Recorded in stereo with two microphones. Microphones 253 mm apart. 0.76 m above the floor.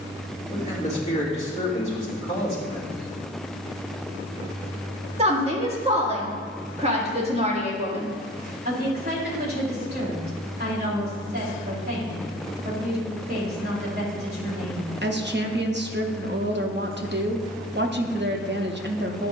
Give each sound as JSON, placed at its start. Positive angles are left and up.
{"t": 0.5, "sound": "a man speaking", "side_deg": 25, "distance_m": 2.0}
{"t": 5.2, "sound": "a woman speaking", "side_deg": -25, "distance_m": 1.6}
{"t": 8.7, "sound": "a woman speaking", "side_deg": -40, "distance_m": 3.0}
{"t": 15.0, "sound": "a woman speaking", "side_deg": -45, "distance_m": 0.6}